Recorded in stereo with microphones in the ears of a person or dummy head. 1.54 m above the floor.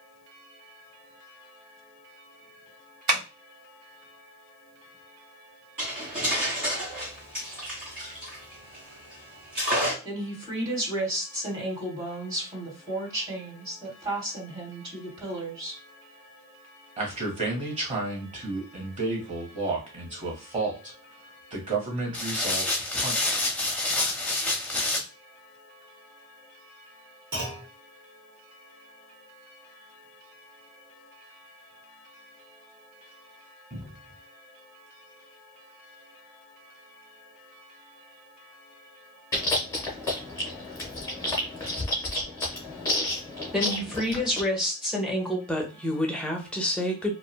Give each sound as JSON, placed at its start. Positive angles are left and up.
{"t": 3.1, "sound": "tapping", "side_deg": -55, "distance_m": 1.1}
{"t": 5.8, "sound": "cutlery clinking", "side_deg": -30, "distance_m": 0.7}
{"t": 10.0, "sound": "a woman speaking", "side_deg": -35, "distance_m": 1.8}
{"t": 17.0, "sound": "a man speaking", "side_deg": -30, "distance_m": 0.8}
{"t": 22.1, "sound": "tearing paper", "side_deg": 10, "distance_m": 0.6}
{"t": 27.3, "sound": "a clunk", "side_deg": -60, "distance_m": 1.1}
{"t": 33.7, "sound": "a cupboard door", "side_deg": -15, "distance_m": 0.7}
{"t": 39.3, "sound": "chewing", "side_deg": 15, "distance_m": 0.7}
{"t": 43.5, "sound": "a woman speaking", "side_deg": -5, "distance_m": 0.9}
{"t": 45.5, "sound": "a woman speaking", "side_deg": 5, "distance_m": 0.5}